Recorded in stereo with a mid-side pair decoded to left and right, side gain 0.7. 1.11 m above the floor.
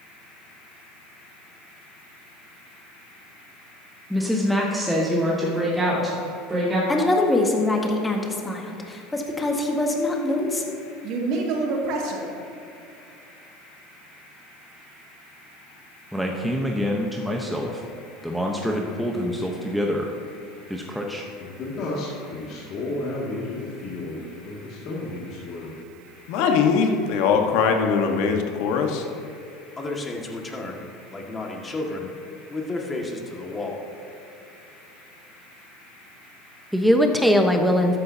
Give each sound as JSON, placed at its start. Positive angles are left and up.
{"t": 4.1, "sound": "a woman speaking", "azimuth_deg": 0, "distance_m": 1.1}
{"t": 6.9, "sound": "a woman speaking", "azimuth_deg": 10, "distance_m": 1.7}
{"t": 11.0, "sound": "a woman speaking", "azimuth_deg": -65, "distance_m": 2.0}
{"t": 16.1, "sound": "a man speaking", "azimuth_deg": -5, "distance_m": 1.0}
{"t": 21.4, "sound": "a man speaking", "azimuth_deg": 50, "distance_m": 2.5}
{"t": 26.3, "sound": "a man speaking", "azimuth_deg": 70, "distance_m": 1.4}
{"t": 29.8, "sound": "a man speaking", "azimuth_deg": 15, "distance_m": 1.9}
{"t": 36.7, "sound": "a woman speaking", "azimuth_deg": -5, "distance_m": 1.0}